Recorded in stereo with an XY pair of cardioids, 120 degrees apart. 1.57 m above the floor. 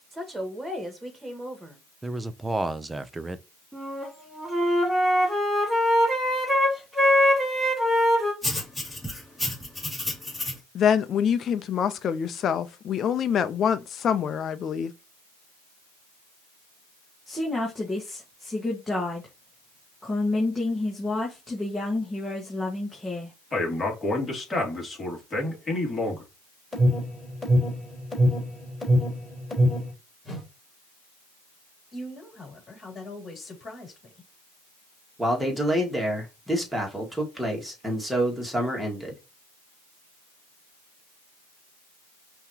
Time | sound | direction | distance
0.1 | a woman speaking | 15° right | 1.9 m
2.0 | a man speaking | 15° right | 0.6 m
3.7 | a flute | 5° right | 3 m
8.4 | writing | 10° left | 2.5 m
10.8 | a woman speaking | 45° left | 0.5 m
17.3 | a woman speaking | 10° left | 1.6 m
23.5 | a man speaking | 20° left | 2.5 m
26.7 | an alarm | 10° left | 4 m
30.2 | a whoosh | 5° left | 3 m
31.9 | a woman speaking | 30° left | 3.5 m
35.2 | a man speaking | 5° right | 2.0 m